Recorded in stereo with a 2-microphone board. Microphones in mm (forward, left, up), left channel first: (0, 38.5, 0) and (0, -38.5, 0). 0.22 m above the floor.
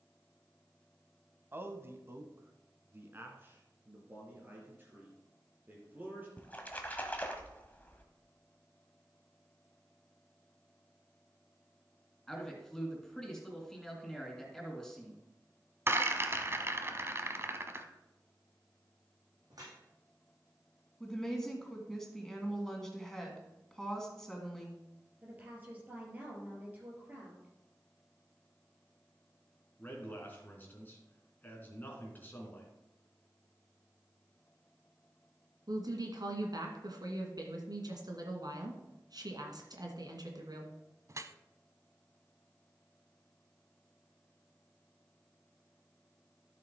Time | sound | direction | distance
1.5 | a man speaking | 30° right (ahead or behind) | 1.1 m
6.4 | a splash | 20° left (ahead or behind) | 1.4 m
12.3 | a man speaking | 10° left (ahead or behind) | 3 m
15.9 | a rattle | 35° right (ahead or behind) | 0.9 m
19.5 | dripping | 55° right (ahead or behind) | 4.5 m
21.0 | a woman speaking | 5° left (ahead or behind) | 2.5 m
25.2 | a woman speaking | 25° right (ahead or behind) | 4.5 m
29.8 | a man speaking | 25° left (ahead or behind) | 3 m
35.7 | a woman speaking | 60° right (ahead or behind) | 2 m
41.1 | dripping | 45° right (ahead or behind) | 0.6 m